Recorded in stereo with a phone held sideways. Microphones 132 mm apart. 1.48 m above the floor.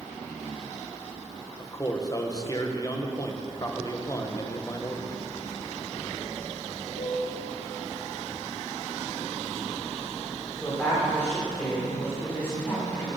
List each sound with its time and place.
1.6 s a man speaking: 30° left (ahead or behind), 1.6 m
7.0 s a piano: 75° left (ahead or behind), 3.5 m
10.5 s a woman speaking: 10° left (ahead or behind), 3.5 m